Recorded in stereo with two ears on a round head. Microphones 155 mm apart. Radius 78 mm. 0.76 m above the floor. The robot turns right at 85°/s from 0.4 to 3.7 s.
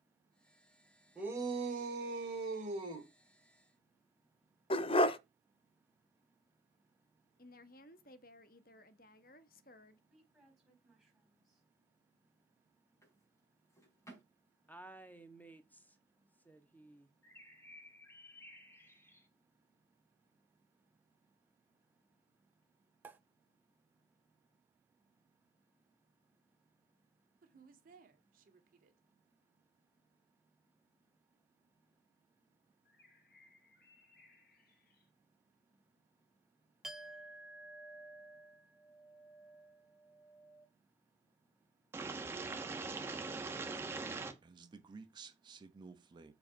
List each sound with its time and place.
1.1 s a shout: 175° right, 3 m; by 3.1 s 10° right, 3 m
4.7 s a dog barking: 35° left (ahead or behind), 0.5 m
7.4 s a woman speaking: 55° left (ahead or behind), 1.0 m
10.1 s a woman speaking: centre (ahead or behind), 5 m
13.0 s a drawer: 20° left (ahead or behind), 4.5 m
14.7 s a woman speaking: 10° left (ahead or behind), 1.1 m
17.2 s a bird: 15° left (ahead or behind), 1.3 m
23.0 s a pop: 10° right (ahead or behind), 0.9 m
27.4 s a woman speaking: 55° right (ahead or behind), 1.9 m
32.9 s a bird: 60° left (ahead or behind), 2 m
36.8 s a clink: 5° right (ahead or behind), 0.9 m
41.9 s boiling: 15° right (ahead or behind), 1.4 m
44.4 s a man speaking: 30° right (ahead or behind), 1.1 m